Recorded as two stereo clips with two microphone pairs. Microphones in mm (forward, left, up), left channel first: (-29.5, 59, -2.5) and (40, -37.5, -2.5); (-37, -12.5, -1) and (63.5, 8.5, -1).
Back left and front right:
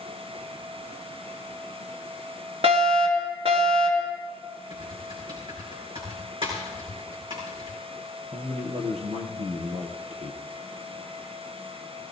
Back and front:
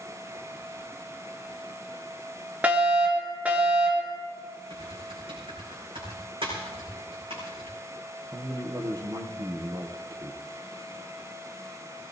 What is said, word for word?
How many others might you like to?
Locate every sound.
2.6 s a fire alarm: 65° right, 3.5 m
4.7 s typing on a keyboard: 15° right, 7.5 m
8.3 s a man speaking: 35° right, 4 m